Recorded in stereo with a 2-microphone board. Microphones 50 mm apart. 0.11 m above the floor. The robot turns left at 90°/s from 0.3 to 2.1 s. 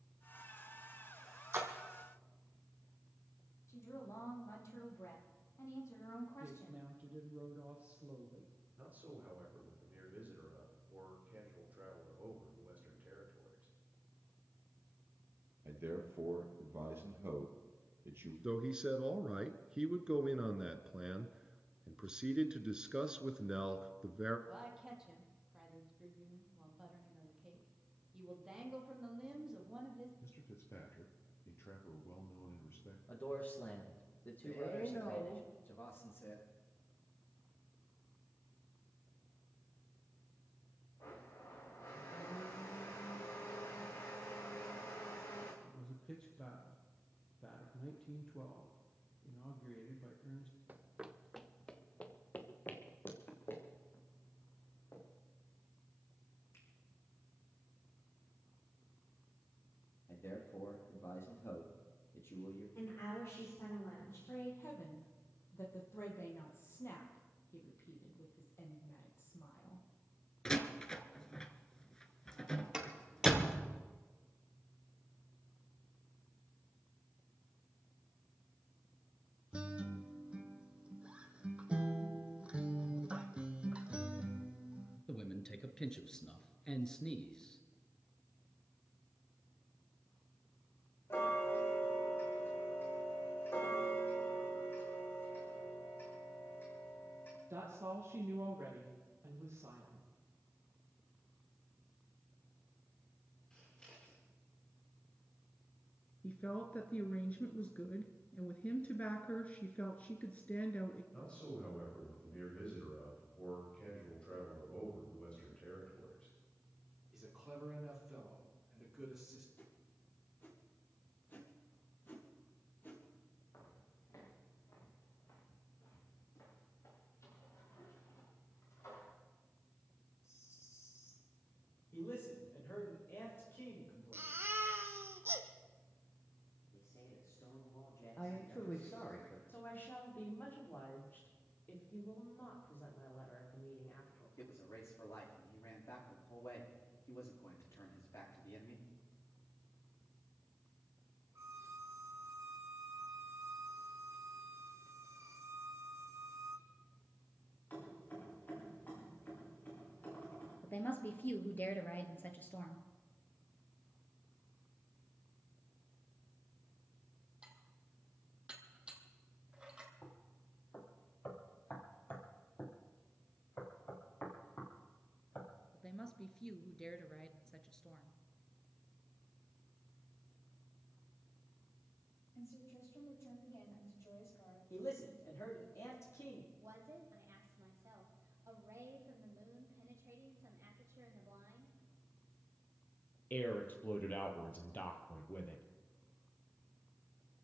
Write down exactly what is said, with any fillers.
She drew a long mud-turtle breath and answered her own Dick question. mounted and rode off slowly. Not so, however, with the mere visitor of, or casual traveler over, the Western Territories. I therefore advise and hope that you... Though he said all right, he would go in on that plan, and proceeded to discuss with Nell the very... If I catch him, cried the Dragoon while buttering another cake, he will dangle from the limbs of one of his... Mister Fitzpatrick, a trapper well known and respected... A door slammed. The two brothers finished. Javasan said, it was a pitched battle, that of nineteen twelve, inaugurated by Ernst... I therefore advise and hope that you will... An hour she spent alone. Pray heaven that the thread may not snap, he repeated with his enigmatic smile. The women take a pinch of snuff and sneeze. That's all she knew already, and was silent. He felt that the arrangement was good, and with him to back her, she felt she could stand out. Not so, however, with the mere visitor of, or casual traveler over, the Western Territories. He's a clever enough fellow, and a good assistant. He listened and heard an amped king complain. They say that Stonewall Jackson... I am truly sorry for... So I shall be much obliged if you will not present my letter at the meeting afterwards. It was a race for life, and he ran backward the whole way. He wasn't going to turn his back to the enemy. They must be few who dare to ride in such a storm. But they must be few who dare to ride in such a storm. And Sir Tristram returned again unto Joyous Gard. He listened and heard an amped king. Was it, I asked myself, a ray from the moon penetrating some aperture in the blind? Air exploded outwards and Doc went with it.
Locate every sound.
1.5 s a splash: 65° right (ahead or behind), 2.5 m; by 1.7 s 50° right (ahead or behind), 2.5 m
3.7 s a woman speaking: 65° left (ahead or behind), 5 m
6.4 s a woman speaking: 35° right (ahead or behind), 3 m
8.8 s a man speaking: 35° right (ahead or behind), 6.5 m
15.7 s a man speaking: 55° right (ahead or behind), 3 m
18.4 s a man speaking: 15° right (ahead or behind), 1.1 m
24.5 s a woman speaking: 15° right (ahead or behind), 4.5 m
30.2 s a man speaking: 55° left (ahead or behind), 2 m
33.1 s a man speaking: 35° left (ahead or behind), 4 m
34.4 s a man speaking: 50° left (ahead or behind), 5 m
41.0 s a blender: 75° left (ahead or behind), 4 m
45.6 s a man speaking: 15° left (ahead or behind), 2.5 m
50.7 s running footsteps: 40° right (ahead or behind), 1.1 m; by 55.0 s 50° left (ahead or behind), 5 m
56.5 s a finger snap: 65° left (ahead or behind), 5 m
60.1 s a man speaking: 55° left (ahead or behind), 4 m
62.8 s a woman speaking: 55° left (ahead or behind), 7 m
64.3 s a woman speaking: 60° left (ahead or behind), 3.5 m
70.5 s a door slam: 15° left (ahead or behind), 1.2 m
72.7 s a door slam: 10° right (ahead or behind), 2.5 m
79.5 s a guitar: 25° right (ahead or behind), 1.5 m
85.1 s a man speaking: 15° left (ahead or behind), 1.6 m
91.1 s ticking: 45° left (ahead or behind), 4.5 m
97.5 s a woman speaking: 65° right (ahead or behind), 4 m
103.5 s scissors: 15° left (ahead or behind), 8 m
106.2 s a woman speaking: 30° left (ahead or behind), 1.2 m
111.1 s a man speaking: 20° left (ahead or behind), 9.5 m
117.1 s a man speaking: 10° right (ahead or behind), 7.5 m
119.6 s a whoosh: 45° left (ahead or behind), 3.5 m
123.5 s footsteps: 75° left (ahead or behind), 8 m; by 129.1 s 60° left (ahead or behind), 11.5 m
130.2 s a rattle: 70° left (ahead or behind), 4.5 m
131.9 s a man speaking: 45° left (ahead or behind), 9.5 m
134.1 s a baby crying: 55° right (ahead or behind), 1.4 m
136.7 s a man speaking: 65° left (ahead or behind), 8 m
138.2 s a man speaking: 30° left (ahead or behind), 3 m
139.5 s a woman speaking: 40° left (ahead or behind), 6 m
144.4 s a man speaking: 80° left, 8 m
151.3 s a violin: 70° right (ahead or behind), 1.2 m
157.7 s keys jangling: 35° left (ahead or behind), 7.5 m
160.6 s a woman speaking: 35° left (ahead or behind), 2 m
167.4 s dishes clattering: 15° right (ahead or behind), 2.5 m
170.0 s knocking: 35° left (ahead or behind), 2.5 m
175.7 s a woman speaking: 15° left (ahead or behind), 1.4 m
182.3 s a woman speaking: 80° left, 8 m
184.7 s a man speaking: 75° left (ahead or behind), 5.5 m
186.6 s a woman speaking: 70° right (ahead or behind), 5 m
193.3 s a man speaking: 35° left (ahead or behind), 2.5 m